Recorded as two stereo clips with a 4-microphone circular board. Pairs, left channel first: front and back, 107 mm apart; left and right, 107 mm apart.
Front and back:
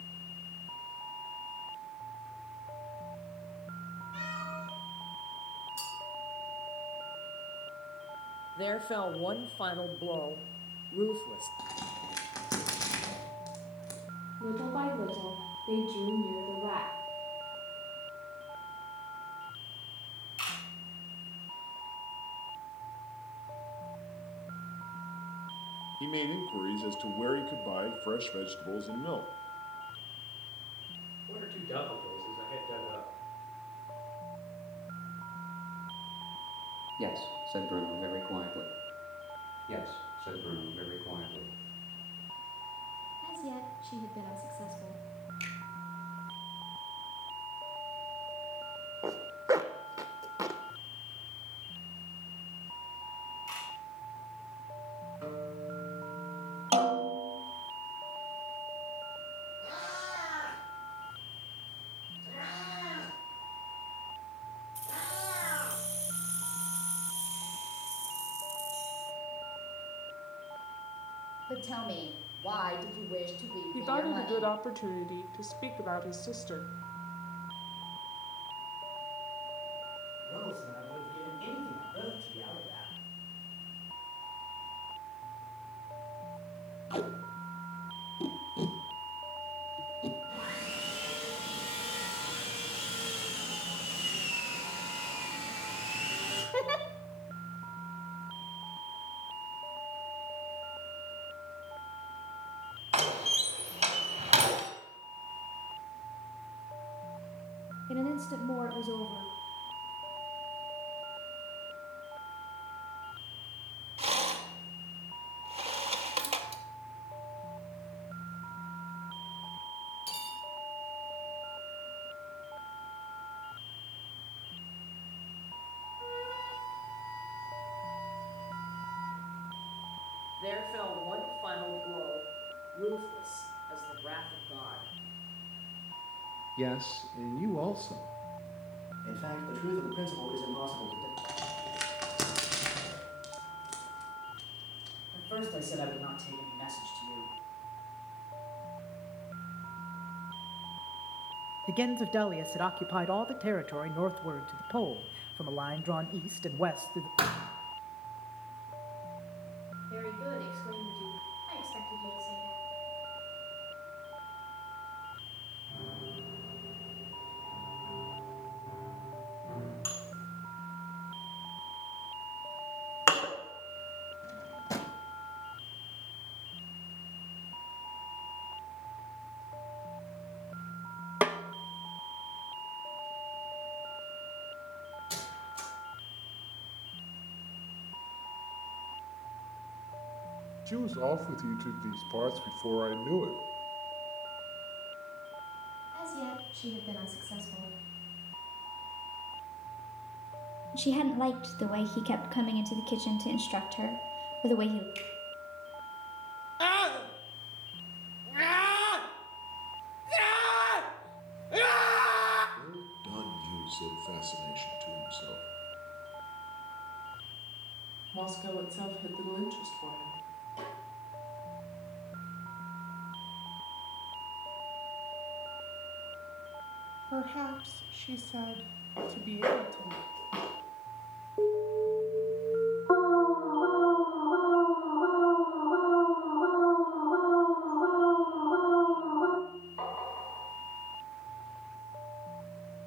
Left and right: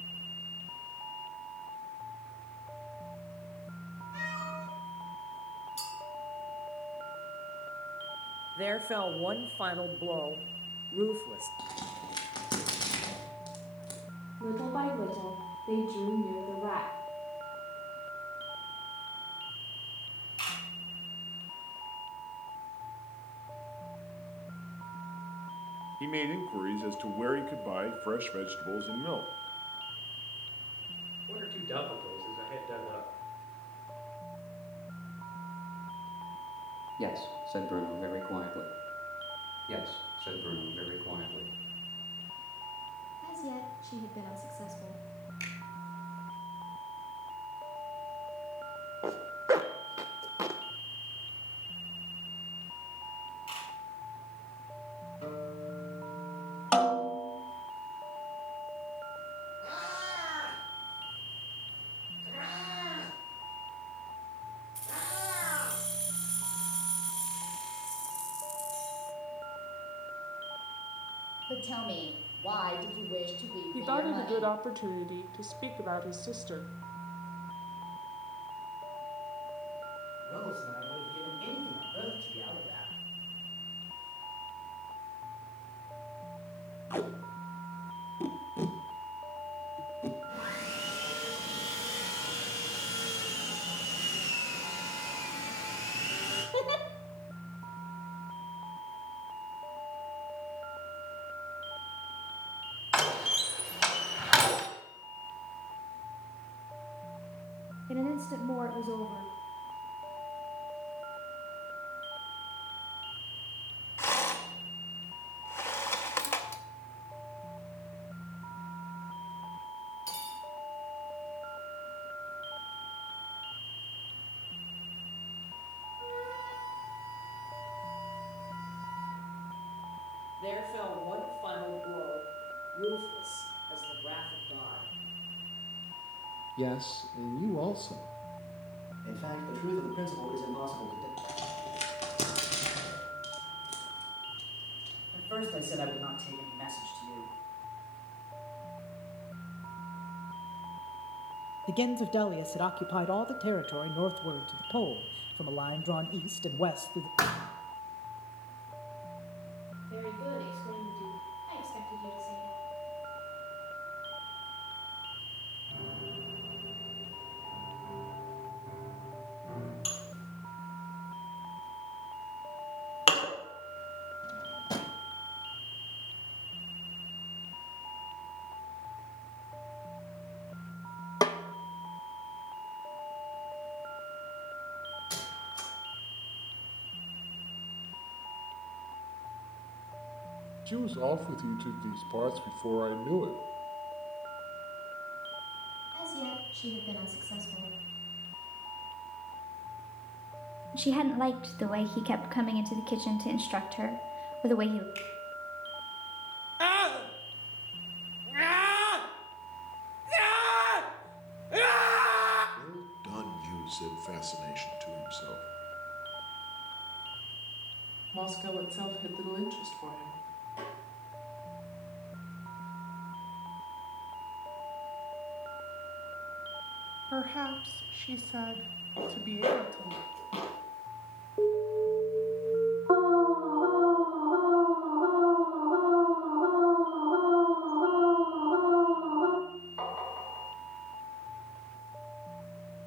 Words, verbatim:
There fell one final blow, ruthless. Little by little, they drew near the rack. He made inquiries as to where he could buy fresh vegetables and milk. One or two daffodils as I had dug up. Yes, said Bruno very quietly. Yes, said Bruno very quietly. As yet, she had been unsuccessful. But tell me, why did you wish to leave me? He thought it a good opportunity to speak about his sister. Rose and I would have given anything on earth to be out of that. In an instant more, it was over. There fell one final blow, ruthless as the wrath of God. Yes, and you also. In fact, the truth of the principle is impossible to detect. At first I said I would not take any message to you. The Gens of Delius had occupied all the territory northward to the pole, from a line drawn east and west through the... Very good, exclaimed the Duke. I expected you to say that. She was off with you to these parts before I knew it. As yet, she had been unsuccessful. She hadn't liked the way he kept coming into the kitchen to instruct her, or the way he... Ah! Ah! Ah! Ah! Well done, you, said Fascination to himself. Moscow itself had little interest for him. Perhaps, she said, to be able to.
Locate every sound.
4.1 s a cat meowing: 20° right, 7.5 m
5.8 s a clink: 110° left, 3 m
8.6 s a woman speaking: 25° right, 0.6 m
11.6 s a crack: 50° left, 1.7 m
14.4 s a woman speaking: 155° left, 2.5 m
20.4 s a camera shutter: 45° left, 3.5 m
26.0 s a man speaking: 20° right, 0.7 m
31.3 s a man speaking: 10° right, 3.5 m
37.0 s a man speaking: 135° left, 1.5 m
39.7 s a man speaking: straight ahead, 3.5 m
43.2 s a woman speaking: 35° left, 1.4 m
45.4 s a finger snap: 145° left, 2.5 m
49.0 s a zipper: 135° right, 0.8 m
53.5 s a camera shutter: 55° left, 3.5 m
55.2 s a guitar: 110° left, 4 m
56.7 s a snare drum: 175° left, 1.8 m
59.6 s a cat meowing: 15° right, 6 m
64.8 s keys jangling: 175° left, 0.9 m
71.5 s a woman speaking: 50° left, 1.7 m
73.7 s a woman speaking: 45° right, 0.8 m
80.2 s a man speaking: 10° left, 7 m
86.9 s tape being pulled: 25° left, 0.8 m
90.3 s sawing: 30° left, 4.5 m
96.5 s a giggle: 75° left, 0.8 m
102.9 s a door slam: straight behind, 1.6 m
107.9 s a woman speaking: 15° right, 1.0 m
114.0 s a rattle: 160° left, 0.8 m
120.1 s cutlery clinking: 30° left, 1.6 m
126.0 s a flute: 40° left, 2 m
130.4 s a woman speaking: 100° left, 3 m
136.6 s a man speaking: 75° left, 0.6 m
139.0 s a man speaking: 45° left, 3.5 m
141.2 s a crack: 95° left, 1.9 m
145.1 s a man speaking: 15° right, 5 m
151.7 s a man speaking: 105° left, 0.5 m
157.2 s a thud: 150° left, 2 m
159.9 s a woman speaking: 100° left, 4 m
165.7 s a piano: 15° right, 6.5 m
169.8 s dishes clattering: 65° left, 2 m
174.2 s a drawer: 50° left, 1.0 m
181.2 s a snare drum: 115° left, 0.7 m
185.1 s a squeak: 140° left, 4.5 m
190.7 s a man speaking: 125° right, 0.7 m
195.9 s a woman speaking: 115° left, 5.5 m
200.7 s a woman speaking: 10° right, 1.1 m
204.9 s a finger snap: 25° left, 1.8 m
206.6 s a scream: 30° right, 1.3 m
212.6 s a man speaking: straight behind, 1.1 m
218.1 s a woman speaking: 10° left, 2.5 m
220.6 s a snare drum: 15° right, 6.5 m
227.1 s a woman speaking: 165° right, 1.1 m
229.0 s a zipper: 80° left, 2.5 m
231.4 s an alarm: 160° left, 1.0 m
232.9 s an alarm: 50° right, 1.0 m
239.8 s tapping: straight ahead, 3.5 m